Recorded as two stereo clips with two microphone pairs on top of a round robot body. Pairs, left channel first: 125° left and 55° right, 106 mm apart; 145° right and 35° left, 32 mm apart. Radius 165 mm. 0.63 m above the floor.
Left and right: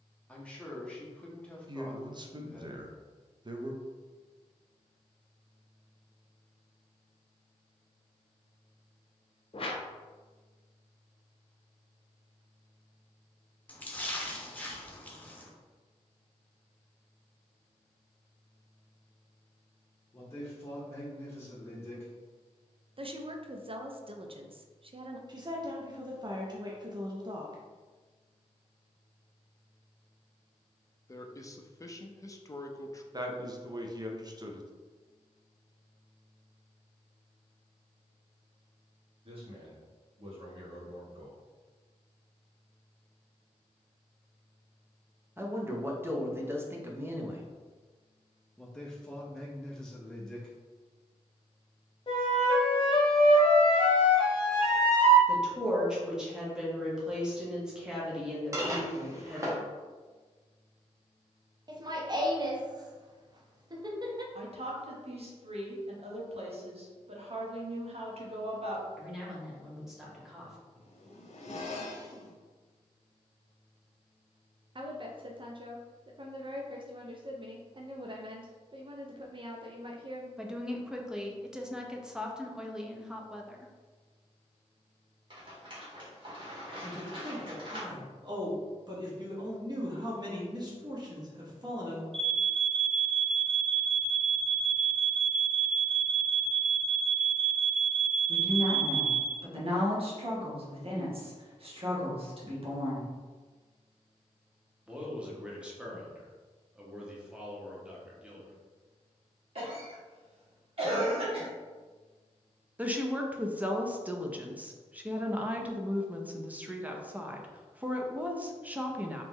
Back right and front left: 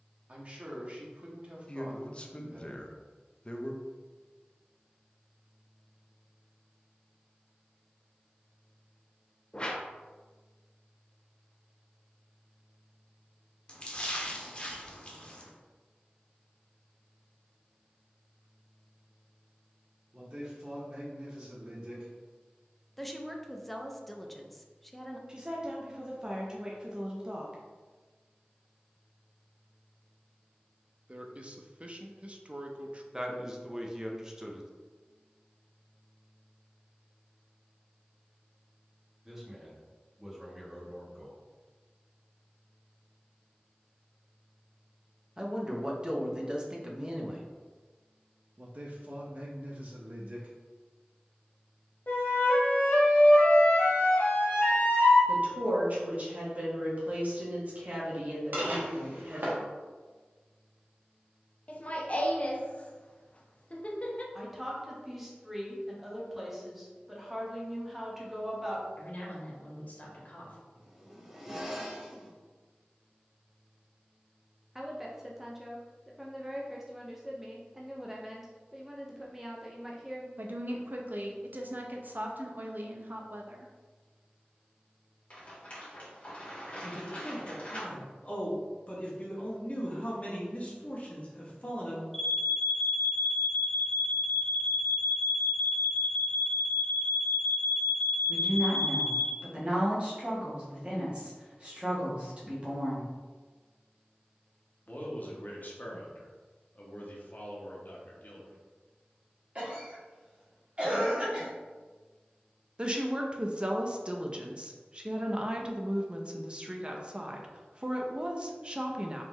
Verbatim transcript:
I'm sure she couldn't have He had thought once this been better. fair. There were Well, they fought magnificently, Dick. Though she worked with zealous diligence, she had an She sat down before the fire to wait for the little dog. There is sufficient historical truth. That is the way he understood it. This man was Ramiro Norco. I wonder what Dilworthy does think of me anyway. Well, they fought magnificently, Dick. The torch, which had been replaced in its cavity in the pavement, had... It's my anus. I talked at these three and other places, but hardly knew how to go about. Every now and then one would stop to cough. I would bet, said Sancho, that from the very first you understood me, and knew what I meant, but you wanted to put me out that you might hear. By doing it quickly, it does not get soft and oily in hot weather. And to think that I, oh, but if you only knew how many misfortunes have fallen on... We do not know, but the knowledge struggles within us, struggles to be born. Boyle was a great experimenter, a worthy follower of Doctor Dilworthy. Though she worked with zealous diligence, she had an eye to the movements in the street outside, for it was shopping hour.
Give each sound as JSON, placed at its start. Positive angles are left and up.
{"t": 0.3, "sound": "a man speaking", "azimuth_deg": 60, "distance_m": 1.2}
{"t": 1.7, "sound": "a man speaking", "azimuth_deg": -100, "distance_m": 0.7}
{"t": 9.5, "sound": "a whoosh", "azimuth_deg": 155, "distance_m": 0.7}
{"t": 13.7, "sound": "a splash", "azimuth_deg": -175, "distance_m": 1.1}
{"t": 20.1, "sound": "a man speaking", "azimuth_deg": 75, "distance_m": 1.2}
{"t": 23.0, "sound": "a woman speaking", "azimuth_deg": -65, "distance_m": 0.6}
{"t": 25.3, "sound": "a woman speaking", "azimuth_deg": -30, "distance_m": 0.7}
{"t": 31.1, "sound": "a man speaking", "azimuth_deg": 85, "distance_m": 0.6}
{"t": 33.1, "sound": "a man speaking", "azimuth_deg": -35, "distance_m": 0.7}
{"t": 39.2, "sound": "a man speaking", "azimuth_deg": -40, "distance_m": 1.7}
{"t": 45.4, "sound": "a man speaking", "azimuth_deg": -10, "distance_m": 0.9}
{"t": 48.6, "sound": "a man speaking", "azimuth_deg": 50, "distance_m": 0.7}
{"t": 52.1, "sound": "a flute", "azimuth_deg": 175, "distance_m": 0.8}
{"t": 55.3, "sound": "a woman speaking", "azimuth_deg": 30, "distance_m": 1.3}
{"t": 58.5, "sound": "dishes clattering", "azimuth_deg": 5, "distance_m": 1.1}
{"t": 61.7, "sound": "laughter", "azimuth_deg": -105, "distance_m": 0.8}
{"t": 64.3, "sound": "a woman speaking", "azimuth_deg": -50, "distance_m": 1.1}
{"t": 69.0, "sound": "a man speaking", "azimuth_deg": -145, "distance_m": 1.7}
{"t": 70.8, "sound": "a zipper", "azimuth_deg": 120, "distance_m": 0.8}
{"t": 74.8, "sound": "a woman speaking", "azimuth_deg": -45, "distance_m": 0.6}
{"t": 80.4, "sound": "a woman speaking", "azimuth_deg": 30, "distance_m": 0.7}
{"t": 85.3, "sound": "a rattle", "azimuth_deg": -95, "distance_m": 1.8}
{"t": 86.8, "sound": "a man speaking", "azimuth_deg": -105, "distance_m": 1.4}
{"t": 92.1, "sound": "an alarm", "azimuth_deg": -60, "distance_m": 0.9}
{"t": 98.3, "sound": "a woman speaking", "azimuth_deg": -25, "distance_m": 1.2}
{"t": 104.9, "sound": "a man speaking", "azimuth_deg": -140, "distance_m": 1.0}
{"t": 109.5, "sound": "a cough", "azimuth_deg": -25, "distance_m": 1.6}
{"t": 112.8, "sound": "a woman speaking", "azimuth_deg": 10, "distance_m": 0.7}